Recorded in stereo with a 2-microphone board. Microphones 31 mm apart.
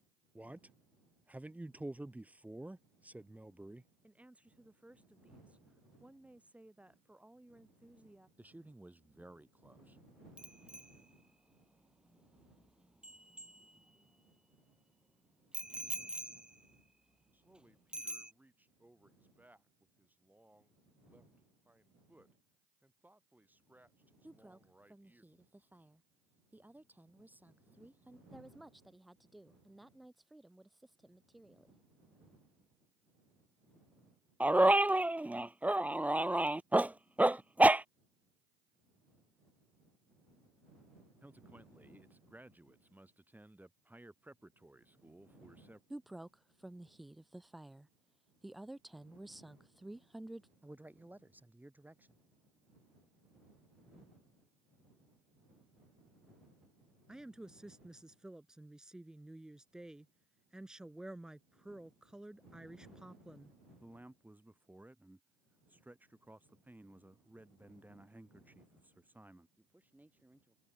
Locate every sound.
0.3 s a man speaking: 55° right (ahead or behind)
4.0 s a woman speaking: 45° right (ahead or behind)
8.4 s a man speaking: 60° right (ahead or behind)
10.4 s a bicycle bell: 30° right (ahead or behind)
17.3 s a man speaking: 70° right (ahead or behind)
24.2 s a woman speaking: 70° right (ahead or behind)
28.3 s a woman speaking: centre (ahead or behind)
34.4 s a dog barking: 55° right (ahead or behind)
41.2 s a man speaking: 70° right (ahead or behind)
45.9 s a woman speaking: 5° right (ahead or behind)
50.6 s a man speaking: 70° right (ahead or behind)
57.1 s a woman speaking: 20° right (ahead or behind)
63.8 s a man speaking: 70° right (ahead or behind)
69.6 s a man speaking: 60° right (ahead or behind)